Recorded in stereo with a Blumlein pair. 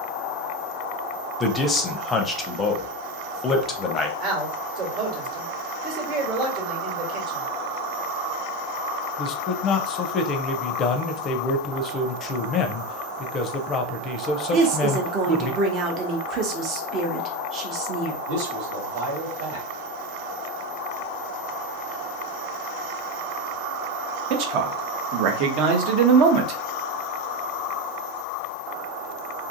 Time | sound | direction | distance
1.4 | a man speaking | 15° left | 0.7 m
4.2 | a man speaking | 35° right | 1.1 m
9.2 | a man speaking | 25° left | 0.6 m
14.5 | a woman speaking | 35° right | 0.8 m
18.3 | a man speaking | 50° right | 1.2 m
24.3 | a man speaking | 40° right | 0.7 m